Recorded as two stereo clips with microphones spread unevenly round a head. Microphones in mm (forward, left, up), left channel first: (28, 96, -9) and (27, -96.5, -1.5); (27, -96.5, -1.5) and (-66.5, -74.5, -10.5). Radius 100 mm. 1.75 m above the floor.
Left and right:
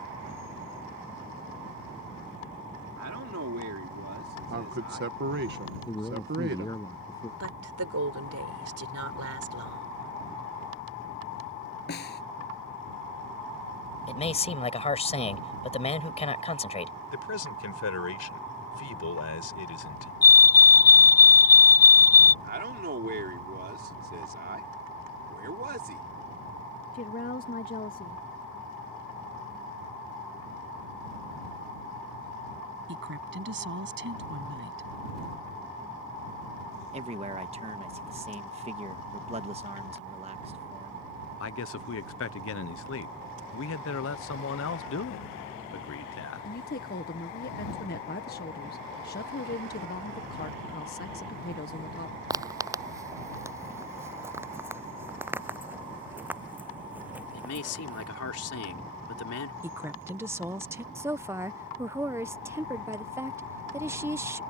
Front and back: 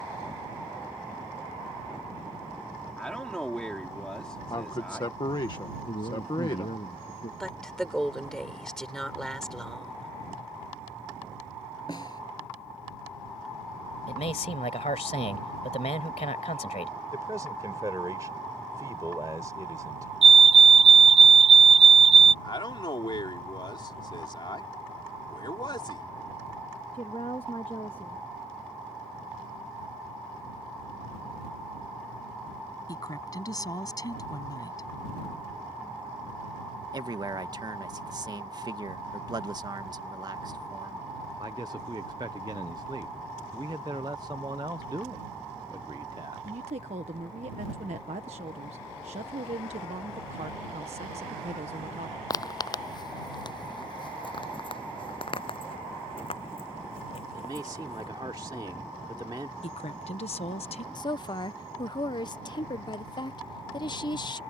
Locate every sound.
3.0 s a man speaking: 95° right
4.5 s a man speaking: 55° right
5.9 s a man speaking: 15° left
7.4 s a woman speaking: 95° right
11.9 s a snare drum: 55° left
14.1 s a man speaking: 30° left
17.1 s a man speaking: 90° left
20.2 s a fire alarm: 160° left
22.4 s a man speaking: 50° right
26.9 s a woman speaking: 45° left
32.9 s a woman speaking: 60° right
36.9 s a man speaking: 150° right
41.4 s a man speaking: 100° left
46.5 s a woman speaking: 135° left
52.3 s footsteps: 30° right; by 58.1 s 10° right
57.3 s a man speaking: 95° left
59.6 s a woman speaking: 15° right
61.0 s a woman speaking: 20° right